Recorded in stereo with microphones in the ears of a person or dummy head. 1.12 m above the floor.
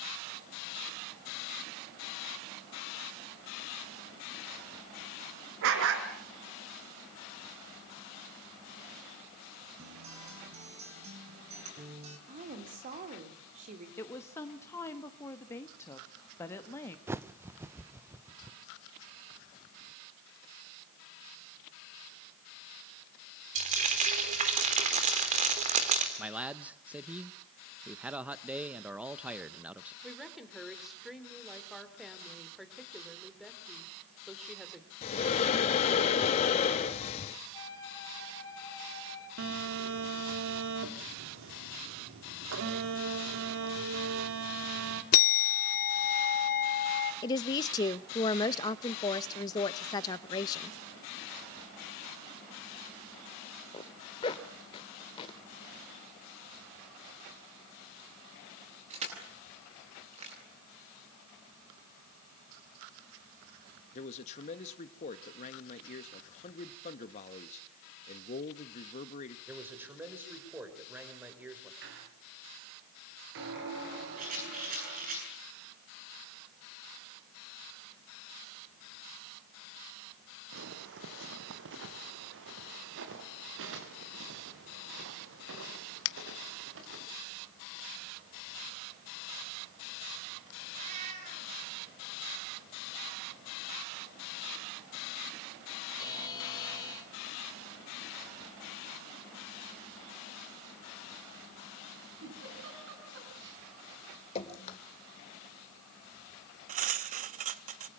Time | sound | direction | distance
5.6 | a dog barking | 60° right (ahead or behind) | 3.5 m
9.8 | a guitar | 35° right (ahead or behind) | 6 m
12.3 | a woman speaking | 35° right (ahead or behind) | 4 m
14.0 | a woman speaking | 15° left (ahead or behind) | 1.4 m
17.1 | a bird | 10° right (ahead or behind) | 0.7 m
23.6 | frying | 35° right (ahead or behind) | 3.5 m
26.2 | a man speaking | 10° right (ahead or behind) | 0.9 m
30.0 | a woman speaking | centre (ahead or behind) | 3 m
35.0 | breathing | 35° left (ahead or behind) | 1.1 m
37.5 | a flute | 20° left (ahead or behind) | 6.5 m
39.4 | a phone buzzing | 65° right (ahead or behind) | 3.5 m
45.1 | a bell | 50° left (ahead or behind) | 1.8 m
47.2 | a woman speaking | 25° left (ahead or behind) | 0.9 m
53.7 | a zipper | 30° left (ahead or behind) | 2 m
58.9 | crushing | 40° right (ahead or behind) | 9.5 m
64.0 | a man speaking | 40° left (ahead or behind) | 1.3 m
69.5 | a man speaking | 10° right (ahead or behind) | 6 m
71.8 | a squeak | 70° right (ahead or behind) | 9 m
74.2 | a rattle | 40° right (ahead or behind) | 9.5 m
80.5 | footsteps | 65° right (ahead or behind) | 3 m
86.0 | a finger snap | 75° left (ahead or behind) | 0.9 m
90.8 | a cat meowing | 40° right (ahead or behind) | 6.5 m
96.0 | a buzzer | 25° left (ahead or behind) | 3.5 m
102.2 | a giggle | 70° right (ahead or behind) | 9 m
104.3 | dripping | 35° left (ahead or behind) | 2.5 m
106.7 | cutlery clinking | 40° right (ahead or behind) | 0.9 m